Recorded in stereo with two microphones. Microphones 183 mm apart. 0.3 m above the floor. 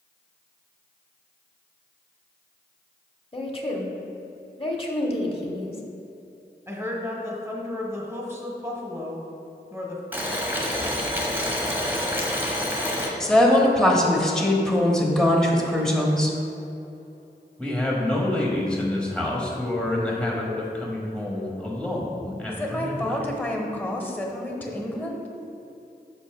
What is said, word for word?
Very true. Very true indeed, he mused. I heard not the thunder of the hoofs of buffalo, nor the... Serve on a platter with stewed prawns and garnish with croutons. We have no ladies in this house who are in the habit of coming home alone. Is it my fault if I am called suddenly to England?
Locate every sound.
3.3 s a woman speaking: 30° left (ahead or behind), 0.9 m
6.7 s a woman speaking: 10° right (ahead or behind), 0.9 m
10.1 s boiling: 10° right (ahead or behind), 1.0 m
13.2 s a woman speaking: 5° left (ahead or behind), 0.9 m
17.6 s a man speaking: 5° left (ahead or behind), 1.3 m
22.5 s a woman speaking: 10° left (ahead or behind), 0.9 m